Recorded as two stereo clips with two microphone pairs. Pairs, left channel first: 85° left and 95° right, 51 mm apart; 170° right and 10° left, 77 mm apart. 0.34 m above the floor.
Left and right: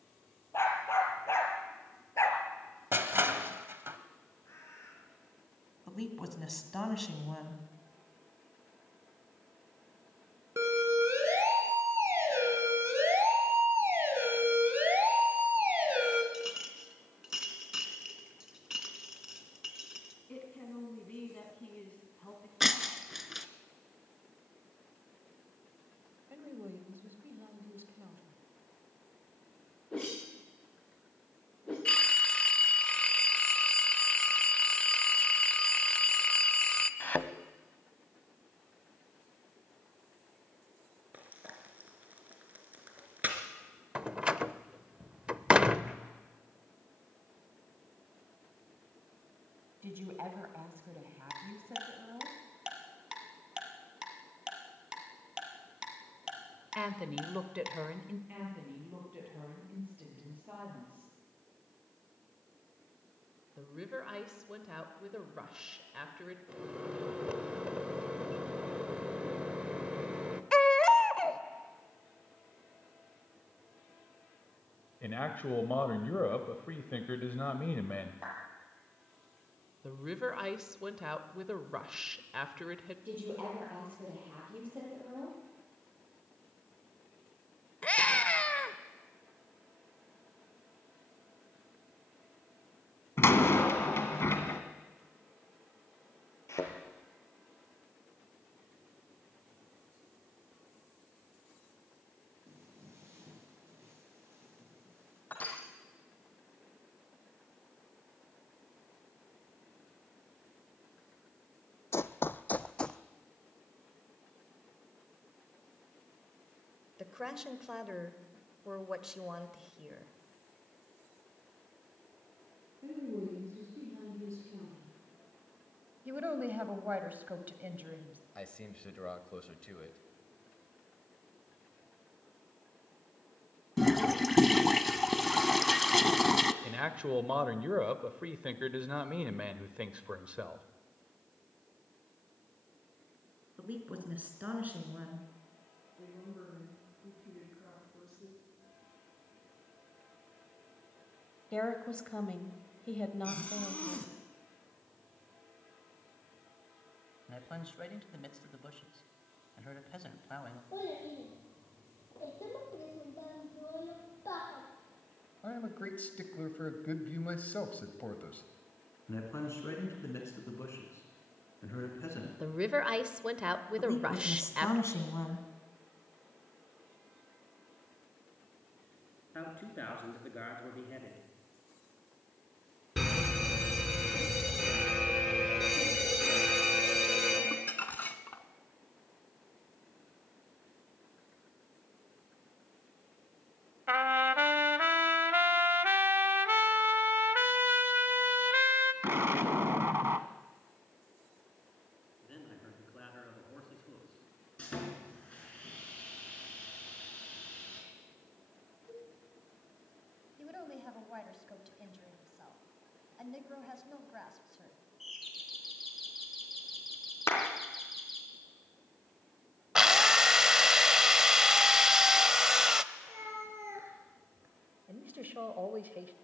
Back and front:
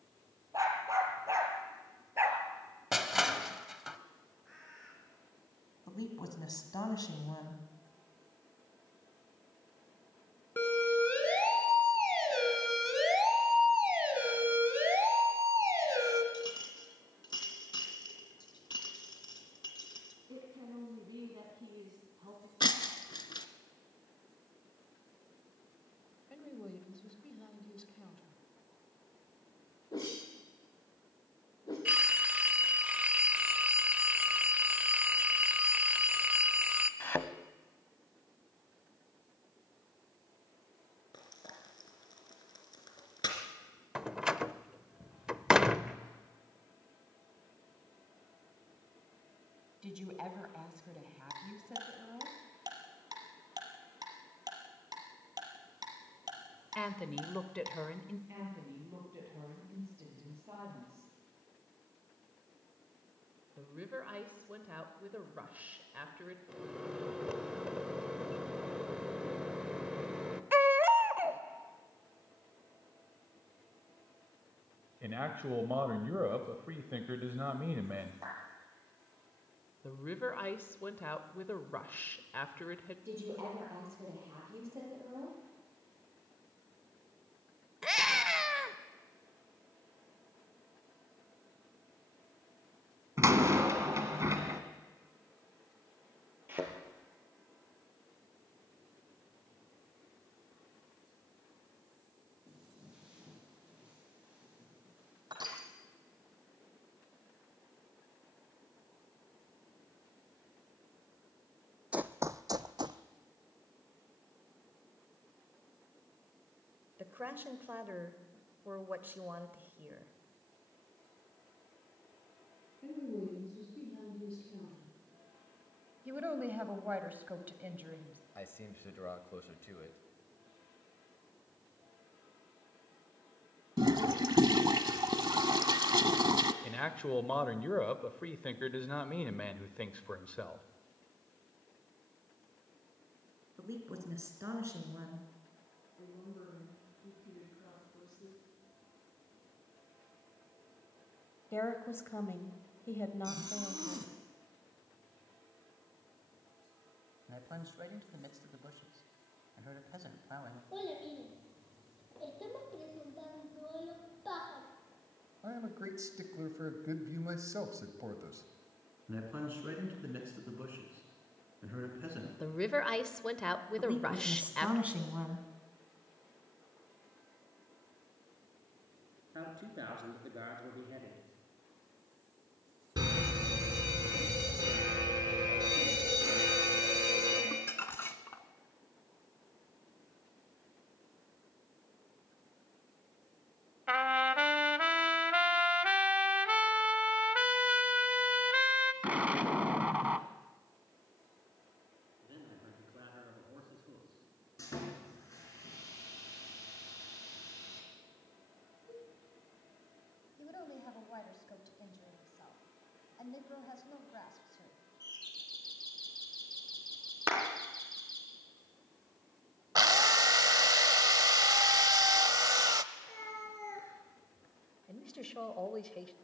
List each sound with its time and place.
0.5 s a dog barking: 60° left, 4 m; by 2.4 s 70° left, 2.5 m
2.9 s crushing: 70° right, 1.4 m
4.5 s a bird: 105° left, 5.5 m
5.9 s a woman speaking: 175° left, 3 m
10.6 s a siren: 105° right, 3 m; by 16.2 s 25° right, 2.5 m
16.3 s a clink: 170° right, 2 m
20.3 s a woman speaking: 25° left, 3 m
22.6 s breaking glass: 175° right, 1.2 m
26.3 s a woman speaking: 90° right, 1.9 m
29.9 s a whoosh: 160° left, 6.5 m
31.9 s a phone ringing: 60° left, 0.8 m
37.0 s a thud: 135° left, 0.8 m
41.1 s frying: 145° right, 2.5 m
44.0 s a door slam: 60° right, 0.5 m
49.8 s a woman speaking: 65° right, 2 m
51.3 s ticking: 20° right, 3 m
56.8 s a woman speaking: 105° right, 1.2 m
58.3 s a woman speaking: 40° right, 7.5 m
63.6 s a woman speaking: 30° right, 1.5 m
66.5 s a microwave: 55° right, 0.9 m
70.5 s a baby crying: 35° left, 0.8 m
75.0 s a man speaking: 60° left, 1.2 m
78.2 s a clap: 35° right, 7 m
79.8 s a woman speaking: 155° right, 1.0 m
83.0 s a woman speaking: 40° right, 9 m
87.8 s a scream: 90° left, 0.9 m
93.2 s a door slam: 60° left, 1.7 m
96.5 s a thud: 75° left, 3.5 m
102.5 s footsteps: 65° right, 9 m; by 105.2 s 55° right, 9 m
105.3 s crushing: 30° left, 3.5 m
111.9 s running footsteps: 85° left, 0.7 m; by 113.0 s 15° left, 0.9 m
117.0 s a woman speaking: 25° right, 1.5 m
122.8 s a woman speaking: 95° right, 6 m
126.0 s a woman speaking: 50° right, 1.8 m
128.3 s a man speaking: 150° left, 1.4 m
133.8 s a toilet flushing: straight ahead, 0.8 m
136.6 s a man speaking: 115° right, 1.1 m
143.6 s a woman speaking: 35° right, 3.5 m
146.0 s a woman speaking: 170° left, 5 m
151.5 s a woman speaking: 150° left, 1.8 m
153.2 s a zipper: 30° left, 1.9 m
157.3 s a man speaking: 20° left, 2 m
160.7 s a child speaking: 105° left, 6.5 m
165.4 s a man speaking: 40° left, 2.0 m
169.1 s a man speaking: 75° left, 4 m
172.4 s a woman speaking: 105° right, 1.0 m
173.8 s a woman speaking: 85° left, 2.5 m
179.3 s a man speaking: 35° left, 4.5 m
183.0 s a fire alarm: 5° right, 7 m
187.5 s crumpling: 135° left, 1.0 m
193.9 s a trumpet: 60° right, 0.8 m
199.0 s an explosion: 60° right, 0.9 m
202.2 s a man speaking: 15° left, 5 m
204.6 s sawing: 150° left, 5 m
208.9 s a cowbell: straight behind, 4.5 m
210.4 s a woman speaking: 170° right, 2 m
215.0 s a doorbell: 5° right, 4.5 m
217.3 s a clap: 75° left, 4 m
219.8 s a drill: 15° right, 0.5 m
222.9 s a cat meowing: 115° right, 3.5 m
224.9 s a man speaking: 90° right, 1.4 m